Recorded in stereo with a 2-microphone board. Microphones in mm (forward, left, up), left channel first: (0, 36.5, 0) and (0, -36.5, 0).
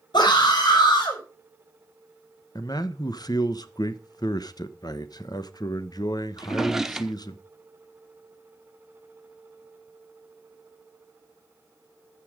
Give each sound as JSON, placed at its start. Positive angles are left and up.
{"t": 0.1, "sound": "a scream", "side_deg": 85, "distance_m": 5.5}
{"t": 2.5, "sound": "a man speaking", "side_deg": 65, "distance_m": 1.0}
{"t": 6.4, "sound": "a drawer", "side_deg": -5, "distance_m": 0.9}